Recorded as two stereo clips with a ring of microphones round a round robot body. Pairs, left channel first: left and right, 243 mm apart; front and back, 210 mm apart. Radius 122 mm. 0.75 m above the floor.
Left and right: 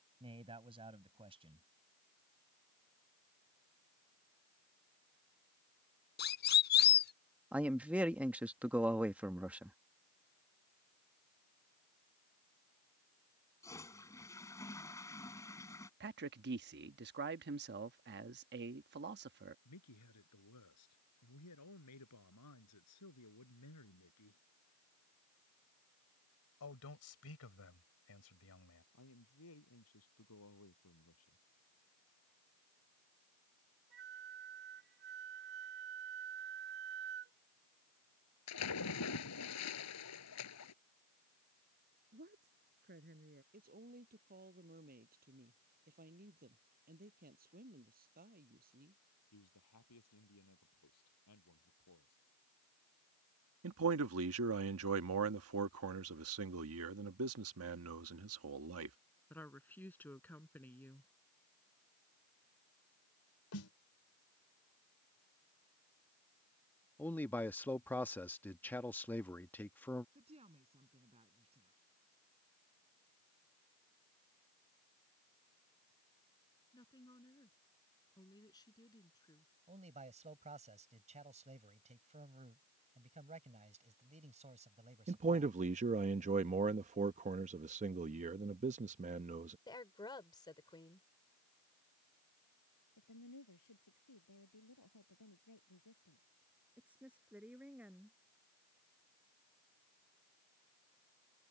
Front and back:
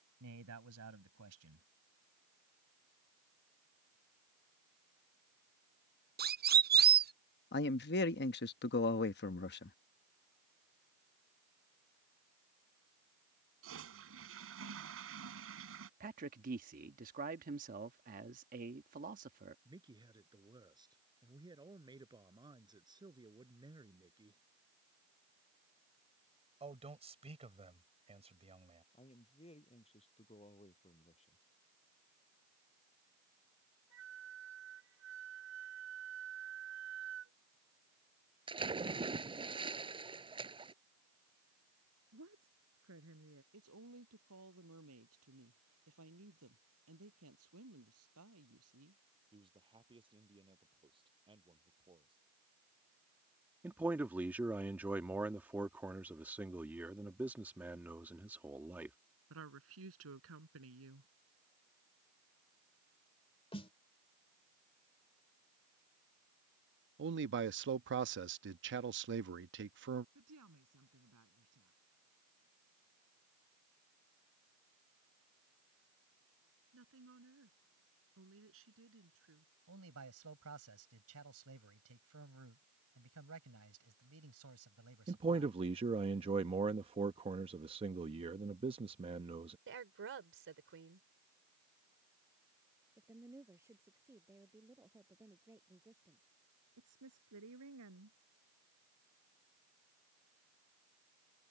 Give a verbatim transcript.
Nay, that was out of the question. I am very anxious to go away from Russia. Patrick Deasy described himself as a philosopher. Mickey had it the worst, and we had all made up our minds that Sylvia wouldn't marry Mickey. Oh, don't speak of them, answered the young man. I am very anxious to go away from Russia. What? cried Henriette. It's only to call the mermaids to me, if I need them, and they can't swim in the sky, you see. He was the happiest Indian at the post, and one of the poorest. In point of leisure, I enjoy more in the four corners of a single year than a businessman knows in his whole life. But I refuse to accompany you. Only by a slow process did chattel slavery take firm. But tell me something about yourself. Nothing on earth. Only that she did in truth. Only by a slow process did chattel slavery take firm root and become recognized as the leading source of the labor supply. In point of leisure, I enjoy more in the four corners of a single year than a businessman knows. They're grubs, said the Queen. If the maneuver should succeed, there would be little hope of any great resistance. It's Miss Flitty Ringen.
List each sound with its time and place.
0.2 s a man speaking: 160° right
6.2 s a siren: 140° left
7.5 s a man speaking: 5° right
13.6 s a toilet flushing: 170° left
16.0 s a man speaking: 130° right
19.6 s a man speaking: 110° left
26.6 s a man speaking: 120° left
28.9 s a man speaking: 60° left
33.9 s a flute: 135° right
38.5 s a splash: 115° left
42.1 s a woman speaking: 140° right
43.5 s a woman speaking: 145° right
49.3 s a man speaking: 115° left
53.6 s a man speaking: 100° right
59.3 s a woman speaking: 175° left
63.5 s a snare drum: 65° left
67.0 s a man speaking: 170° left
70.2 s a woman speaking: 155° right
76.7 s a woman speaking: 165° left
79.7 s a man speaking: 155° right
85.1 s a man speaking: 130° right
89.7 s a woman speaking: 160° left
93.0 s a woman speaking: 100° left
96.8 s a woman speaking: 175° right